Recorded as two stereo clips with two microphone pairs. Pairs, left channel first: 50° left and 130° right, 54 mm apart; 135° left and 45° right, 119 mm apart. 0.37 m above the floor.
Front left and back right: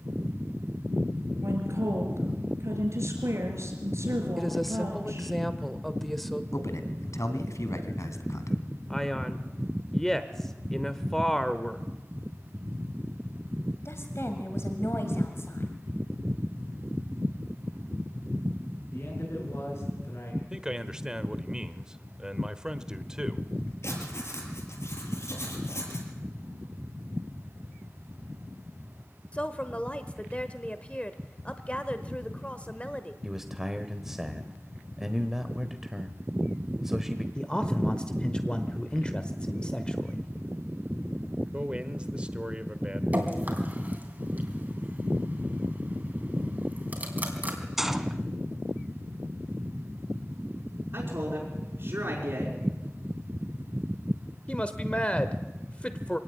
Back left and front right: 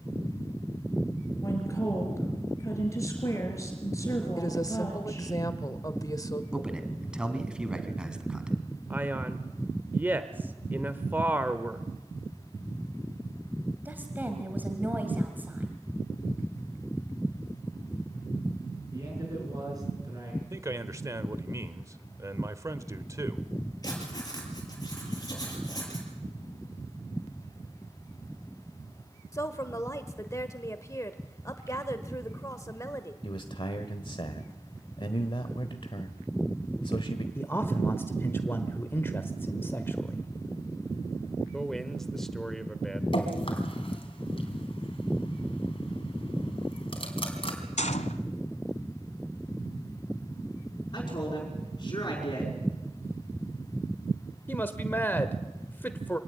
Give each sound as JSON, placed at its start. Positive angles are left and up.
{"t": 1.4, "sound": "a woman speaking", "azimuth_deg": -160, "distance_m": 6.0}
{"t": 4.4, "sound": "a woman speaking", "azimuth_deg": 135, "distance_m": 1.4}
{"t": 6.5, "sound": "a man speaking", "azimuth_deg": 40, "distance_m": 2.5}
{"t": 8.9, "sound": "a man speaking", "azimuth_deg": -20, "distance_m": 1.0}
{"t": 13.8, "sound": "a woman speaking", "azimuth_deg": 30, "distance_m": 2.5}
{"t": 18.9, "sound": "a man speaking", "azimuth_deg": 15, "distance_m": 5.5}
{"t": 20.5, "sound": "a man speaking", "azimuth_deg": -70, "distance_m": 1.1}
{"t": 23.8, "sound": "writing", "azimuth_deg": 80, "distance_m": 6.5}
{"t": 29.3, "sound": "a woman speaking", "azimuth_deg": 95, "distance_m": 1.1}
{"t": 33.2, "sound": "a man speaking", "azimuth_deg": 150, "distance_m": 1.3}
{"t": 37.4, "sound": "a man speaking", "azimuth_deg": 95, "distance_m": 1.2}
{"t": 41.5, "sound": "a man speaking", "azimuth_deg": -140, "distance_m": 1.3}
{"t": 43.1, "sound": "dripping", "azimuth_deg": 175, "distance_m": 4.0}
{"t": 47.8, "sound": "a gunshot", "azimuth_deg": 145, "distance_m": 1.2}
{"t": 50.9, "sound": "a man speaking", "azimuth_deg": -170, "distance_m": 5.5}
{"t": 54.5, "sound": "a man speaking", "azimuth_deg": 85, "distance_m": 1.2}